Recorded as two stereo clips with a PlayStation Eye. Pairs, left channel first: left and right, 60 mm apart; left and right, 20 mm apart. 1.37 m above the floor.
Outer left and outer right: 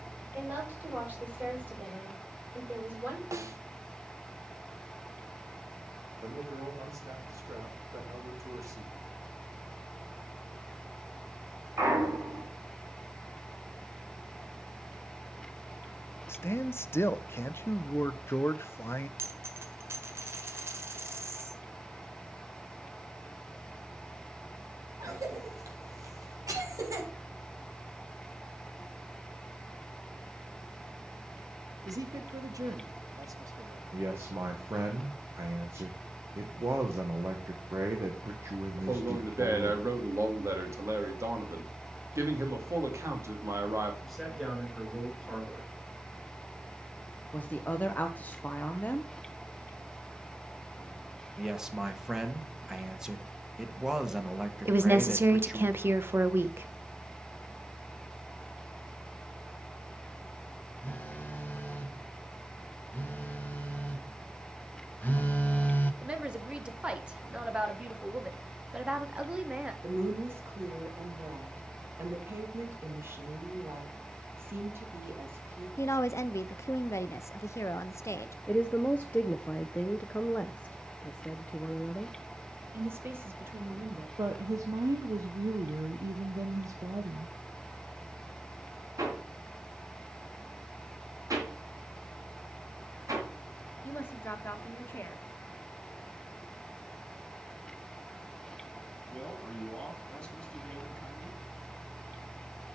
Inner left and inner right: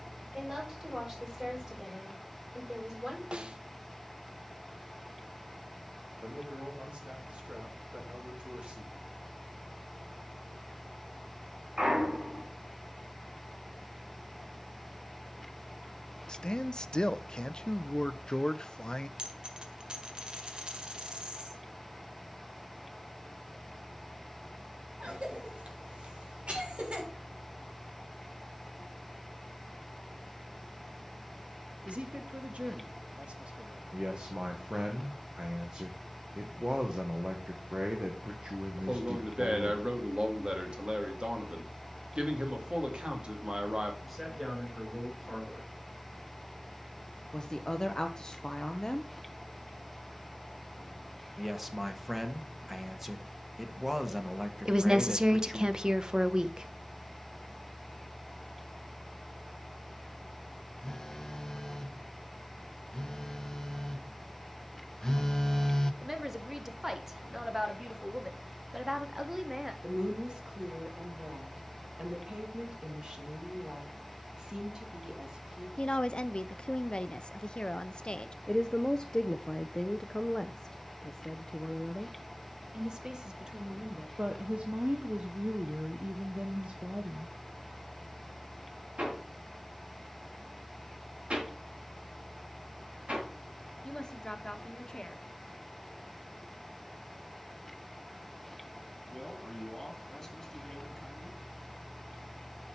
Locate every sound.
0.3 s a woman speaking: 30° right (ahead or behind), 5.5 m
3.3 s a snare drum: 55° right (ahead or behind), 0.9 m
6.2 s a man speaking: 60° right (ahead or behind), 3 m
11.8 s a clunk: 60° right (ahead or behind), 2.5 m
16.3 s a man speaking: 45° left (ahead or behind), 0.5 m
19.2 s a dropped coin: 45° right (ahead or behind), 1.5 m
25.0 s a cough: 70° right (ahead or behind), 3 m
31.9 s a man speaking: 75° right (ahead or behind), 1.4 m
33.9 s a man speaking: 45° right (ahead or behind), 1.3 m
38.8 s a man speaking: 50° right (ahead or behind), 2.0 m
44.0 s a man speaking: centre (ahead or behind), 5 m
47.3 s a woman speaking: 30° left (ahead or behind), 0.8 m
51.4 s a man speaking: 10° right (ahead or behind), 1.3 m
54.6 s a woman speaking: 40° right (ahead or behind), 0.9 m
60.8 s a phone buzzing: 30° left (ahead or behind), 0.9 m
66.0 s a woman speaking: 20° right (ahead or behind), 1.4 m
69.8 s a woman speaking: 45° right (ahead or behind), 2.5 m
75.8 s a woman speaking: 50° left (ahead or behind), 0.6 m
78.5 s a woman speaking: 25° left (ahead or behind), 0.5 m
82.7 s a woman speaking: 40° right (ahead or behind), 1.4 m
84.2 s a woman speaking: 65° right (ahead or behind), 0.9 m
89.0 s hammering: 75° right (ahead or behind), 3.5 m
93.8 s a woman speaking: 40° left (ahead or behind), 1.2 m
99.1 s a man speaking: 15° left (ahead or behind), 3 m